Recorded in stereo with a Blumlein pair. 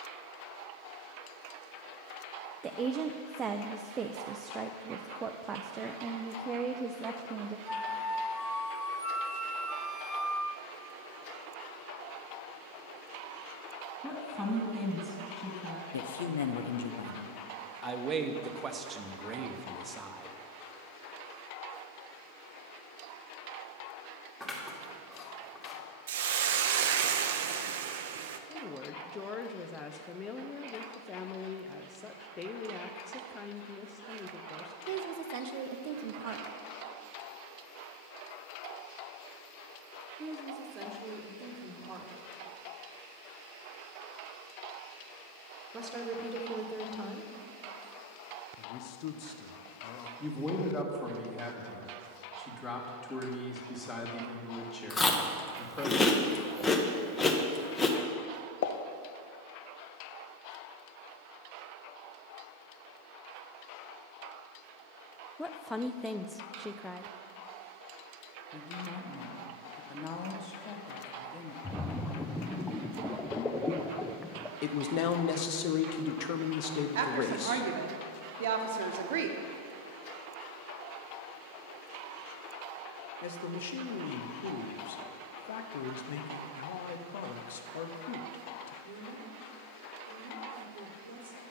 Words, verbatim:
The agent said his face was striped with court plaster, and he carried his left hand. What funny things did you have? A few men were injured by him. I weighed the question gravely aside. George was as familiar with the family as such daily acts of kindness and intercourse. His was essentially a thinking part. His was essentially a thinking part. Must I repeat it for the third time? We stood still. You've waited up for me, haven't you? She dropped to her knees beside the invalid chair. And presently, what funny things, she cried. I do not know, but the knowledge of it was now necessary to determine the state of After the race. After some argument, the officers agreed. As the machinery improves, factories making allied products are grouped.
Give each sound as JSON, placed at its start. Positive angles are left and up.
{"t": 2.6, "sound": "a woman speaking", "azimuth_deg": -20, "distance_m": 0.6}
{"t": 7.7, "sound": "a flute", "azimuth_deg": 10, "distance_m": 2.5}
{"t": 14.0, "sound": "a woman speaking", "azimuth_deg": 10, "distance_m": 2.5}
{"t": 15.9, "sound": "a man speaking", "azimuth_deg": 60, "distance_m": 0.6}
{"t": 17.8, "sound": "a man speaking", "azimuth_deg": -20, "distance_m": 1.0}
{"t": 24.4, "sound": "scissors", "azimuth_deg": 15, "distance_m": 2.0}
{"t": 26.1, "sound": "a hiss", "azimuth_deg": -60, "distance_m": 0.6}
{"t": 28.5, "sound": "a woman speaking", "azimuth_deg": 25, "distance_m": 0.6}
{"t": 34.9, "sound": "a woman speaking", "azimuth_deg": -50, "distance_m": 0.8}
{"t": 40.2, "sound": "a woman speaking", "azimuth_deg": -30, "distance_m": 1.3}
{"t": 45.7, "sound": "a woman speaking", "azimuth_deg": -20, "distance_m": 1.4}
{"t": 48.6, "sound": "a man speaking", "azimuth_deg": 45, "distance_m": 0.8}
{"t": 50.2, "sound": "a man speaking", "azimuth_deg": 30, "distance_m": 2.5}
{"t": 54.9, "sound": "chewing", "azimuth_deg": 15, "distance_m": 1.1}
{"t": 58.6, "sound": "a pop", "azimuth_deg": 55, "distance_m": 0.6}
{"t": 65.4, "sound": "a woman speaking", "azimuth_deg": 10, "distance_m": 0.5}
{"t": 68.5, "sound": "a woman speaking", "azimuth_deg": 40, "distance_m": 1.5}
{"t": 71.6, "sound": "a splash", "azimuth_deg": 10, "distance_m": 0.6}
{"t": 74.6, "sound": "a man speaking", "azimuth_deg": 45, "distance_m": 0.8}
{"t": 77.0, "sound": "a woman speaking", "azimuth_deg": -55, "distance_m": 1.1}
{"t": 83.2, "sound": "a man speaking", "azimuth_deg": 60, "distance_m": 0.8}
{"t": 88.8, "sound": "a woman speaking", "azimuth_deg": -60, "distance_m": 1.3}